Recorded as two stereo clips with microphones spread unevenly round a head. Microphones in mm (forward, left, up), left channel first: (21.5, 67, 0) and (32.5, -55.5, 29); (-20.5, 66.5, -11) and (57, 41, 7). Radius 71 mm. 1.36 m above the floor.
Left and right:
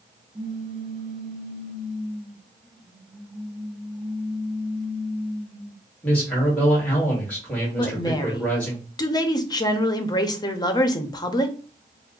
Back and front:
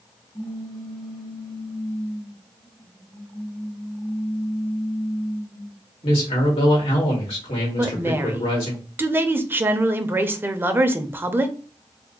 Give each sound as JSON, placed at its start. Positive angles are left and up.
{"t": 0.3, "sound": "a pop", "azimuth_deg": -130, "distance_m": 0.6}
{"t": 6.0, "sound": "a man speaking", "azimuth_deg": 175, "distance_m": 1.7}
{"t": 7.8, "sound": "a woman speaking", "azimuth_deg": 45, "distance_m": 0.7}